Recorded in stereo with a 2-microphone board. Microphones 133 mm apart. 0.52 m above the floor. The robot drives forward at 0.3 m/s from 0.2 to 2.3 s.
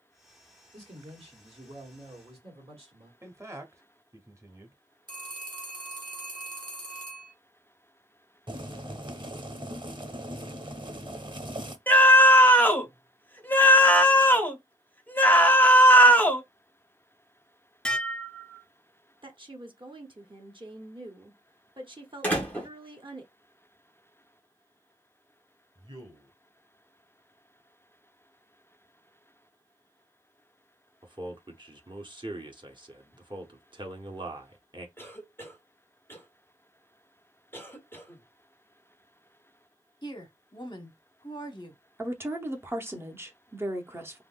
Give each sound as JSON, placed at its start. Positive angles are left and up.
{"t": 0.7, "sound": "a man speaking", "side_deg": -50, "distance_m": 1.8}
{"t": 3.2, "sound": "a man speaking", "side_deg": -20, "distance_m": 0.8}
{"t": 5.1, "sound": "a phone ringing", "side_deg": -30, "distance_m": 1.3}
{"t": 8.5, "sound": "boiling", "side_deg": -35, "distance_m": 0.6}
{"t": 11.9, "sound": "a scream", "side_deg": 15, "distance_m": 0.6}
{"t": 17.9, "sound": "dishes clattering", "side_deg": 5, "distance_m": 0.5}
{"t": 19.2, "sound": "a woman speaking", "side_deg": -40, "distance_m": 0.8}
{"t": 22.2, "sound": "a door slam", "side_deg": 10, "distance_m": 1.1}
{"t": 25.8, "sound": "a man speaking", "side_deg": -40, "distance_m": 2.0}
{"t": 31.0, "sound": "a man speaking", "side_deg": -35, "distance_m": 0.9}
{"t": 35.0, "sound": "a cough", "side_deg": 15, "distance_m": 1.7}
{"t": 40.0, "sound": "a woman speaking", "side_deg": 35, "distance_m": 0.8}
{"t": 42.0, "sound": "a woman speaking", "side_deg": -20, "distance_m": 0.7}